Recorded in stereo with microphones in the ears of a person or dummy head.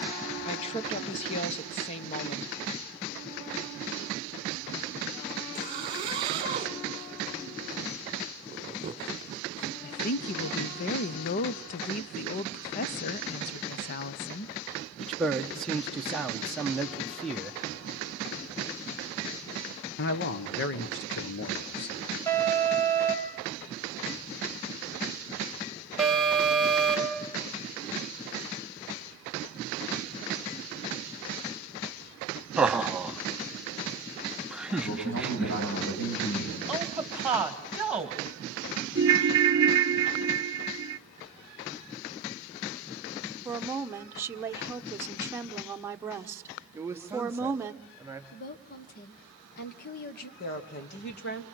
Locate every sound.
0.5 s a woman speaking: 35° left (ahead or behind), 1.3 m
5.5 s a zipper: 25° right (ahead or behind), 1.6 m
9.8 s a woman speaking: 50° left (ahead or behind), 0.6 m
15.0 s a man speaking: 5° left (ahead or behind), 1.0 m
20.0 s a man speaking: 65° left (ahead or behind), 1.1 m
22.3 s an alarm: 20° left (ahead or behind), 2 m
26.0 s an alarm: centre (ahead or behind), 4 m
32.6 s laughter: centre (ahead or behind), 0.6 m
34.8 s a man speaking: 80° left, 7.5 m
36.7 s a woman speaking: 5° right (ahead or behind), 2.5 m
39.0 s a ringtone: 20° right (ahead or behind), 0.9 m
43.5 s a woman speaking: 15° right (ahead or behind), 1.1 m
46.7 s a man speaking: 5° right (ahead or behind), 3.5 m
48.3 s a woman speaking: 55° left (ahead or behind), 1.4 m
50.4 s a woman speaking: 55° left (ahead or behind), 1.5 m